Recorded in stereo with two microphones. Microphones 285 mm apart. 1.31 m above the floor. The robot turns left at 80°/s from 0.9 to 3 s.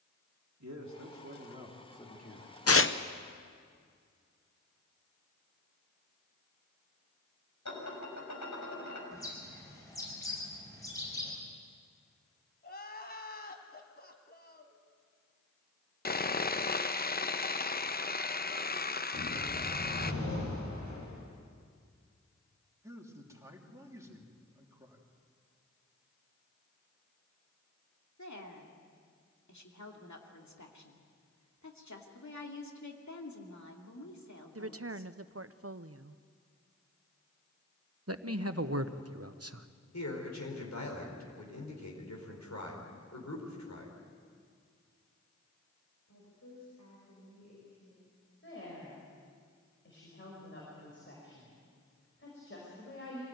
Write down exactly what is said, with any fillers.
Yes, that's very well. Thank you. It is the tide rising, I cried. There. And she held one up for inspection. That's just the way I used to make bends in mine when we sailed. The return of the portfolio. Let me have a word with you outside. Here, a change of dialect would indicate a different tribe or group of tribe. My first act in theatre. There. And she held one up for inspection. That's just the way I used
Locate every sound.
0.6 s a man speaking: 110° right, 3 m; by 2.6 s 120° left, 3 m
2.7 s tearing paper: 60° left (ahead or behind), 0.7 m; by 3.0 s 35° left (ahead or behind), 0.7 m
7.7 s dishes clattering: 85° left, 6 m
9.1 s a bird: 10° left (ahead or behind), 6 m
12.6 s crying: 35° left (ahead or behind), 1.8 m
16.1 s sawing: 35° left (ahead or behind), 0.6 m
19.1 s a whoosh: 90° left, 8 m
22.8 s a man speaking: 10° right (ahead or behind), 3 m
28.2 s a woman speaking: 75° left (ahead or behind), 2.5 m
34.5 s a woman speaking: 55° right (ahead or behind), 0.6 m
38.1 s a man speaking: 55° right (ahead or behind), 1.0 m
39.9 s a man speaking: 70° left (ahead or behind), 4.5 m
46.1 s a woman speaking: 70° left (ahead or behind), 6 m
48.4 s a woman speaking: 45° left (ahead or behind), 5 m